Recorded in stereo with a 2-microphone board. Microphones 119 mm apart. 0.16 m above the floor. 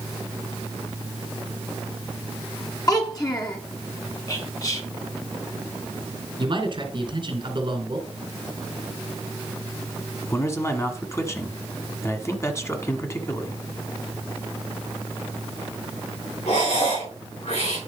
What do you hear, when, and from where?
2.9 s a child speaking: 35° left (ahead or behind), 1.0 m
4.3 s whispering: 30° left (ahead or behind), 1.6 m
6.4 s a man speaking: 45° right (ahead or behind), 2 m
10.3 s a man speaking: 25° left (ahead or behind), 1.2 m
16.5 s breathing: 85° left, 6 m